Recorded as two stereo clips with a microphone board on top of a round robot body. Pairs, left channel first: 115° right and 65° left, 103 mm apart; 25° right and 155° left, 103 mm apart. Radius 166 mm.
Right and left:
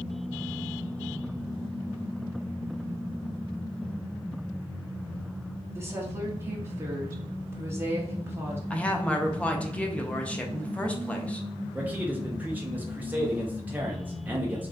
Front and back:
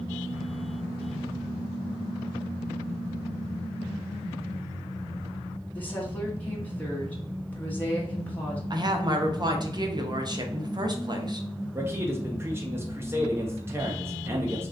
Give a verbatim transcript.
The settler came third, prosaic and plausible. I have my reply to give, your lordship, in the first place. Rakid has been preaching this crusade against the Terrans and against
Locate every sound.
5.8 s a woman speaking: 35° left, 1.0 m
8.7 s a woman speaking: 175° left, 0.9 m
11.8 s a man speaking: 125° left, 0.8 m